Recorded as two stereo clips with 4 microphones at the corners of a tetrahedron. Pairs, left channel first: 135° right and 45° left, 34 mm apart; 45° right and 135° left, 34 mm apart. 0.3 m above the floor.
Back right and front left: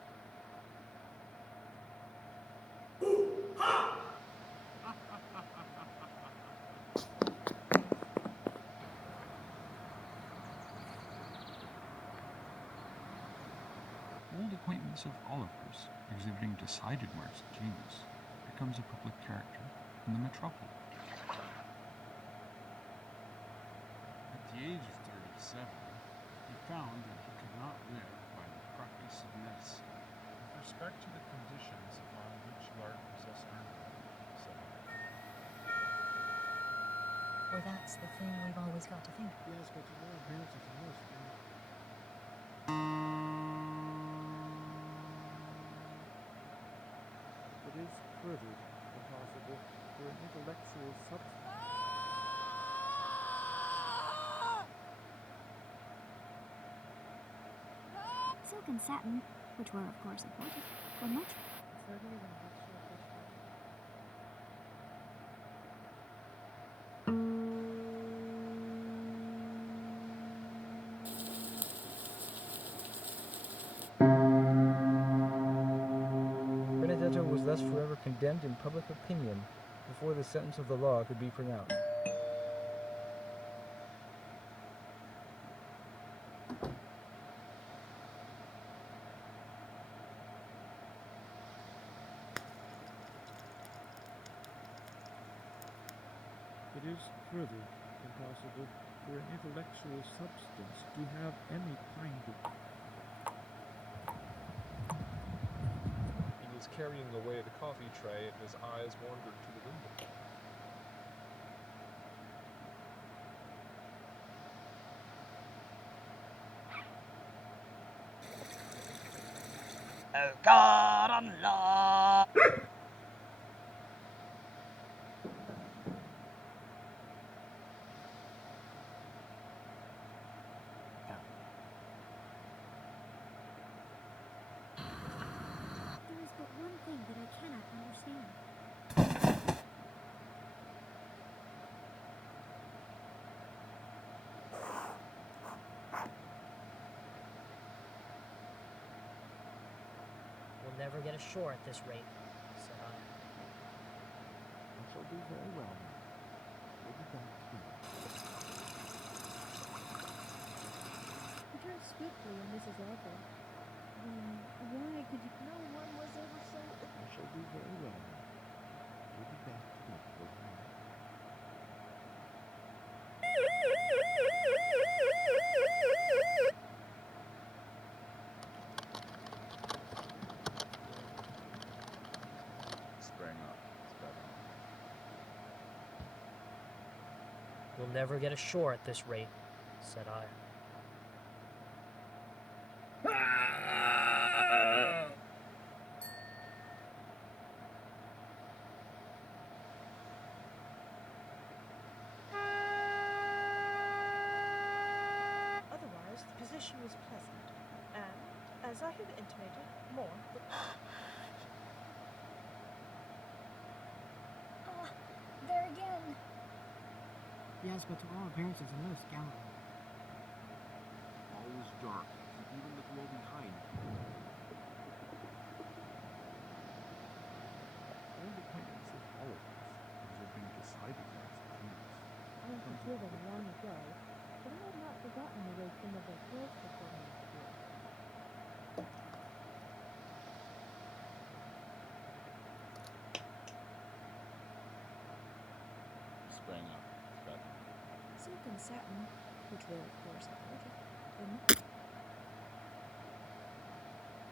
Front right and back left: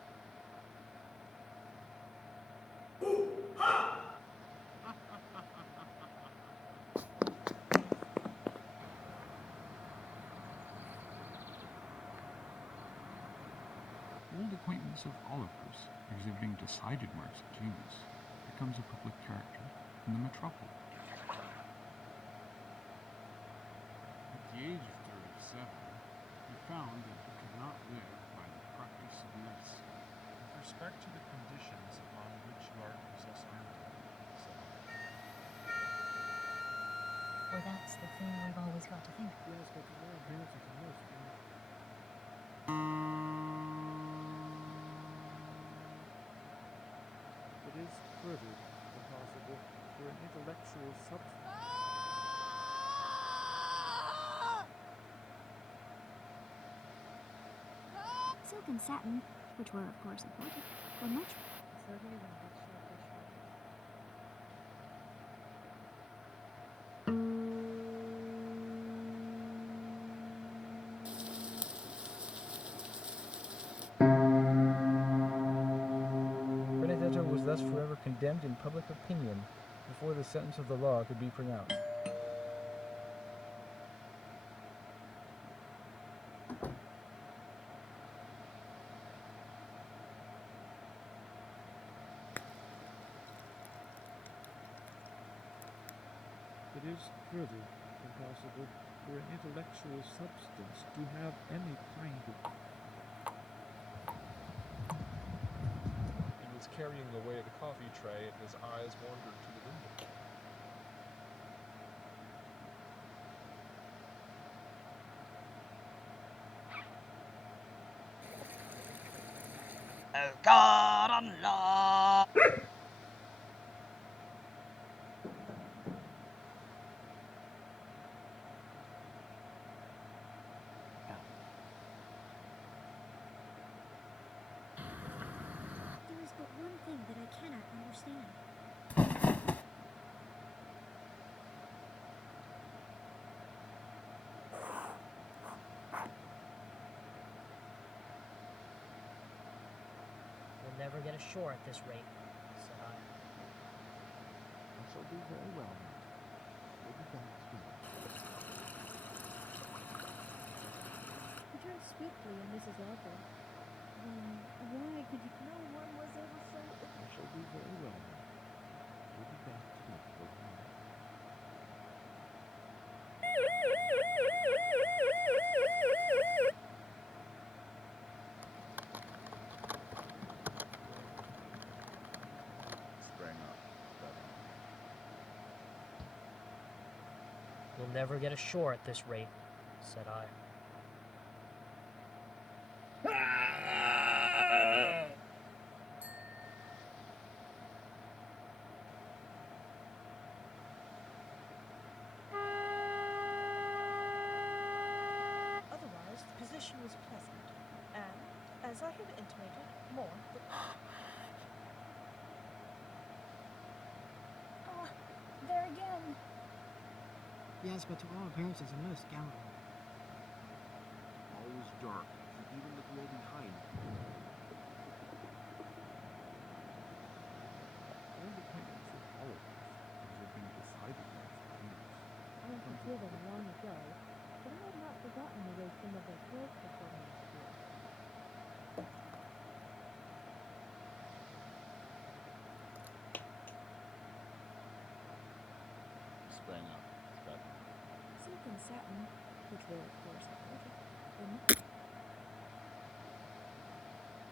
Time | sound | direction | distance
3.0 | a shout | 5° left | ?
4.8 | laughter | 85° left | ?
7.0 | running footsteps | 145° left | ?
8.8 | a bird | 140° left | ?
14.3 | a man speaking | 15° right | ?
20.9 | a splash | 110° left | ?
24.3 | a man speaking | 110° left | ?
30.4 | a man speaking | 170° right | ?
34.9 | a flute | 135° right | ?
37.5 | a woman speaking | 30° right | ?
39.5 | a man speaking | 150° left | ?
42.7 | a guitar | 120° left | ?
47.6 | a man speaking | 30° left | ?
51.5 | a shout | 160° right | ?
58.4 | a woman speaking | 10° left | ?
60.4 | a hiss | 95° left | ?
61.7 | a woman speaking | 75° left | ?
67.1 | a guitar | 150° right | ?
71.0 | frying | 80° left | ?
74.0 | a piano | 60° left | ?
76.8 | a man speaking | 105° left | ?
81.7 | a doorbell | 165° right | ?
86.5 | a door slam | 75° right | ?
92.4 | frying | 50° right | ?
96.7 | a man speaking | 170° right | ?
102.4 | a running tap | 85° left | ?
104.0 | a rattle | 70° left | ?
106.4 | a man speaking | 85° left | ?
110.0 | a drawer | 175° right | ?
116.7 | a zipper | 90° left | ?
118.2 | dripping | 120° left | ?
120.1 | singing | 50° left | ?
122.3 | a dog barking | 85° right | ?
125.2 | tapping | 80° left | ?
131.1 | a man speaking | 155° left | ?
134.8 | a bird | 115° left | ?
136.1 | a woman speaking | 140° right | ?
138.9 | crumpling | 20° right | ?
144.5 | writing | 170° left | ?
150.6 | a man speaking | 135° left | ?
154.8 | a man speaking | 165° right | ?
157.8 | dripping | 30° right | ?
161.5 | a woman speaking | 95° left | ?
165.4 | a woman speaking | 125° left | ?
167.0 | a man speaking | 85° right | ?
173.2 | a siren | 30° right | ?
178.4 | typing on a keyboard | 150° left | ?
182.9 | a man speaking | 160° left | ?
186.0 | a shout | 35° left | ?
187.8 | a man speaking | 45° right | ?
193.0 | a scream | 170° right | ?
196.0 | a bicycle bell | 175° left | ?
202.3 | a flute | 125° left | ?
205.7 | a woman speaking | 70° left | ?
210.5 | breathing | 105° left | ?
214.7 | a woman speaking | 70° right | ?
217.6 | a man speaking | 110° right | ?
221.3 | a man speaking | 5° left | ?
223.7 | a splash | 115° left | ?
228.2 | a man speaking | 125° left | ?
232.4 | a woman speaking | 70° left | ?
238.8 | dripping | 150° left | ?
243.1 | a dropped coin | 20° right | ?
246.2 | a man speaking | 90° left | ?
248.2 | a woman speaking | 135° left | ?
251.5 | breaking glass | 105° left | ?